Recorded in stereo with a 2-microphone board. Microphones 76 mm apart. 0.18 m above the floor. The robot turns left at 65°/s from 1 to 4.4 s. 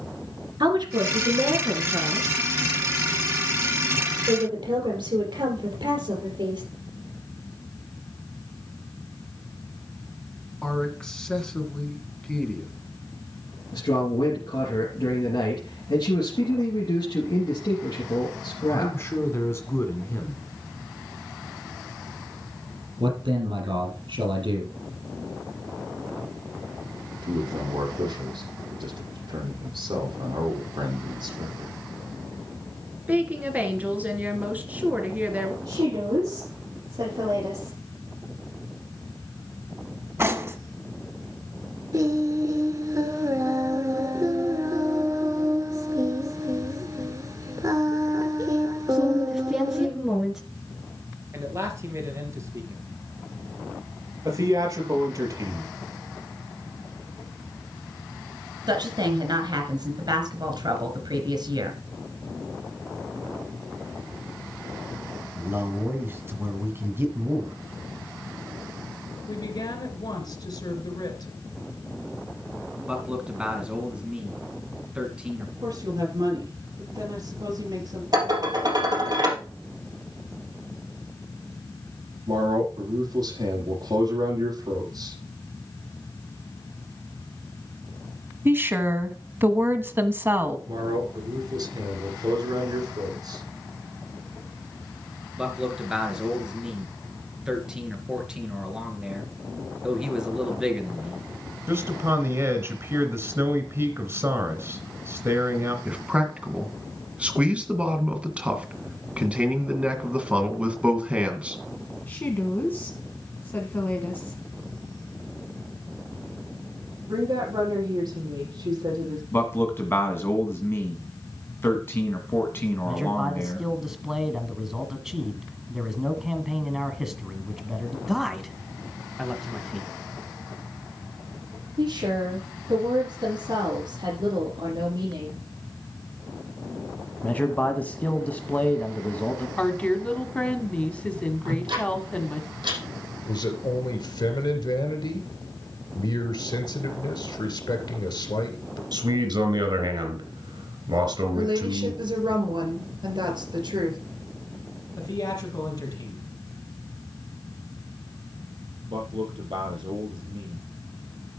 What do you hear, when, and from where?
0.6 s a woman speaking: 100° right, 2.5 m; by 2.3 s 175° left, 2.5 m
4.3 s a woman speaking: 60° right (ahead or behind), 5 m; by 6.6 s 70° right (ahead or behind), 5 m
10.6 s a man speaking: 10° left (ahead or behind), 1.9 m
13.7 s a man speaking: 60° left (ahead or behind), 3 m
18.7 s a man speaking: 35° left (ahead or behind), 1.6 m
23.0 s a man speaking: 75° right (ahead or behind), 5 m
27.2 s a man speaking: 70° right (ahead or behind), 5.5 m
33.1 s a woman speaking: 20° right (ahead or behind), 2.5 m
35.6 s a woman speaking: 65° right (ahead or behind), 5.5 m
40.2 s cutlery clinking: 30° right (ahead or behind), 0.9 m
41.9 s singing: 45° right (ahead or behind), 0.9 m
48.9 s a woman speaking: 5° right (ahead or behind), 3 m
51.3 s a man speaking: 35° right (ahead or behind), 3 m
54.2 s a man speaking: 45° right (ahead or behind), 4.5 m
58.7 s a woman speaking: 60° right (ahead or behind), 3 m
65.4 s a man speaking: 30° right (ahead or behind), 1.9 m
69.3 s a woman speaking: 60° left (ahead or behind), 3.5 m
72.9 s a man speaking: 15° right (ahead or behind), 2 m
75.6 s a woman speaking: 55° right (ahead or behind), 4.5 m
78.1 s dishes clattering: 55° right (ahead or behind), 3.5 m
82.3 s a man speaking: 60° right (ahead or behind), 6.5 m
88.5 s a woman speaking: 30° right (ahead or behind), 1.1 m
90.7 s a man speaking: 55° right (ahead or behind), 2.5 m
95.4 s a man speaking: 10° right (ahead or behind), 3 m
101.7 s a man speaking: 35° right (ahead or behind), 1.6 m
105.8 s a man speaking: 15° right (ahead or behind), 2 m
112.1 s a woman speaking: 25° left (ahead or behind), 1.5 m
117.1 s a woman speaking: 60° right (ahead or behind), 5 m
119.3 s a man speaking: 30° left (ahead or behind), 1.7 m
122.8 s a man speaking: 5° right (ahead or behind), 1.6 m
128.1 s a man speaking: centre (ahead or behind), 1.5 m
131.8 s a woman speaking: 60° right (ahead or behind), 7 m
137.2 s a man speaking: 20° left (ahead or behind), 1.0 m
139.6 s a woman speaking: 15° left (ahead or behind), 1.3 m
141.4 s ticking: 75° right (ahead or behind), 6 m
143.2 s a man speaking: 65° left (ahead or behind), 2.5 m
148.9 s a man speaking: 60° right (ahead or behind), 3 m
151.3 s a woman speaking: 70° right (ahead or behind), 3 m
155.0 s a man speaking: 55° left (ahead or behind), 5 m
158.9 s a man speaking: 80° right, 6 m